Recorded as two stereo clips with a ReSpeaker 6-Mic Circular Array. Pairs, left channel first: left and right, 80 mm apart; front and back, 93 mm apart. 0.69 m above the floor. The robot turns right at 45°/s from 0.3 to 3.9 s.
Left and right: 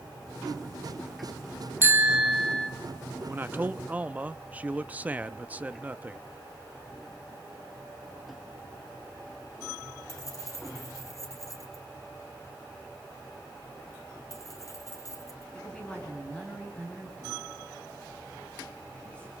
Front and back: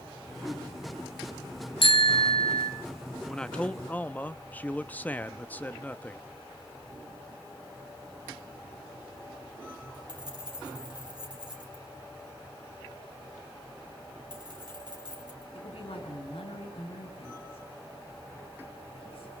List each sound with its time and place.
1.8 s a bicycle bell: 25° right, 3 m; by 2.7 s 15° left, 3 m
3.3 s a man speaking: 75° right, 0.6 m; by 6.2 s 45° right, 0.6 m
10.1 s keys jangling: 140° left, 3 m
15.5 s a woman speaking: 15° left, 7.5 m